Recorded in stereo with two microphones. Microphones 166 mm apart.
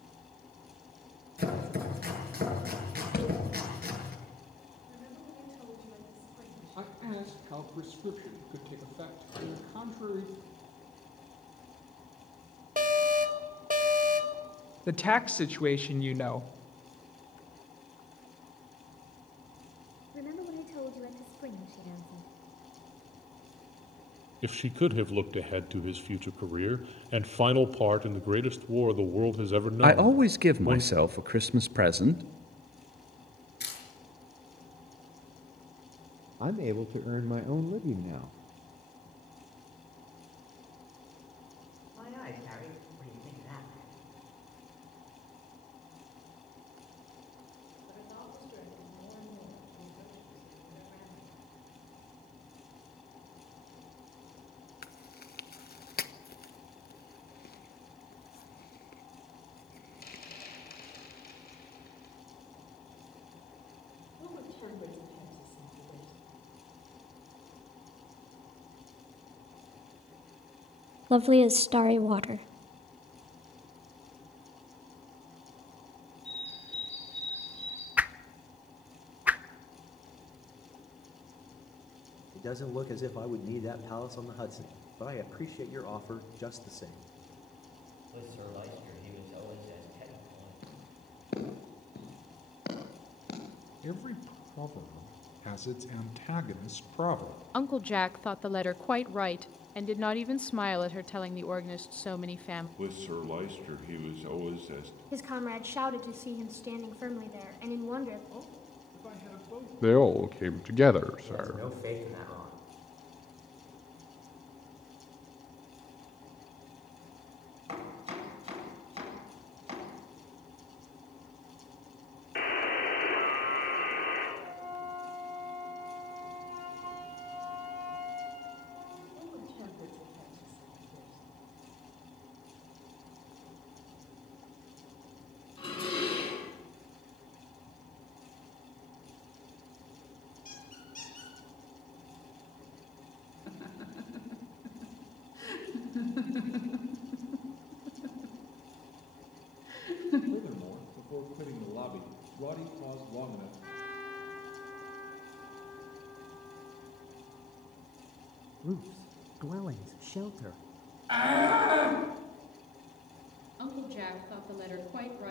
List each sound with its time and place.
1.4 s chopping: 70° right (ahead or behind), 9 m
3.1 s a thud: 75° left (ahead or behind), 4.5 m
4.9 s a woman speaking: 5° right (ahead or behind), 9.5 m
6.8 s a man speaking: 40° right (ahead or behind), 1.8 m
9.3 s a microwave: 30° left (ahead or behind), 8 m
12.8 s an alarm: 55° right (ahead or behind), 1.9 m
14.9 s a woman speaking: 10° left (ahead or behind), 1.1 m
20.1 s a woman speaking: 85° left, 1.5 m
24.4 s a man speaking: 40° right (ahead or behind), 0.7 m
29.8 s a man speaking: 75° right (ahead or behind), 0.6 m
33.6 s a camera shutter: 80° left, 7.5 m
36.4 s a man speaking: 45° right (ahead or behind), 0.7 m
41.9 s a man speaking: 10° left (ahead or behind), 5 m
47.9 s a woman speaking: 75° left (ahead or behind), 6 m
54.8 s chewing: 70° left (ahead or behind), 1.1 m
60.0 s a rattle: 70° left (ahead or behind), 7 m
64.2 s a woman speaking: 30° left (ahead or behind), 7 m
71.1 s a woman speaking: 35° right (ahead or behind), 0.5 m
76.2 s a bird: 40° left (ahead or behind), 5.5 m
78.0 s a whoosh: 10° right (ahead or behind), 0.6 m
82.3 s a man speaking: 20° left (ahead or behind), 2.0 m
88.1 s a man speaking: 55° right (ahead or behind), 8.5 m
90.6 s footsteps: 70° left (ahead or behind), 6 m; by 93.4 s 75° left (ahead or behind), 8 m
93.8 s a man speaking: 45° left (ahead or behind), 1.6 m
97.5 s a woman speaking: 5° left (ahead or behind), 0.6 m
102.8 s a man speaking: 50° right (ahead or behind), 2.5 m
105.1 s a woman speaking: 15° right (ahead or behind), 2.5 m
108.3 s a man speaking: 5° left (ahead or behind), 3 m
109.8 s a man speaking: centre (ahead or behind), 0.5 m
111.3 s a man speaking: 20° right (ahead or behind), 6.5 m
117.7 s chopping: 35° right (ahead or behind), 9.5 m
122.3 s a buzzer: 80° left, 5.5 m
124.4 s a flute: 45° right (ahead or behind), 6 m
129.2 s a woman speaking: 30° right (ahead or behind), 7 m
135.6 s dishes clattering: 35° left (ahead or behind), 10 m
140.4 s a squeak: 55° left (ahead or behind), 10 m
143.5 s laughter: 20° left (ahead or behind), 4 m
150.3 s a man speaking: 65° left (ahead or behind), 2 m
153.6 s a trumpet: 10° right (ahead or behind), 5.5 m
158.6 s a man speaking: 15° right (ahead or behind), 0.6 m
161.1 s a shout: 30° right (ahead or behind), 8.5 m
163.6 s a woman speaking: 70° right (ahead or behind), 3.5 m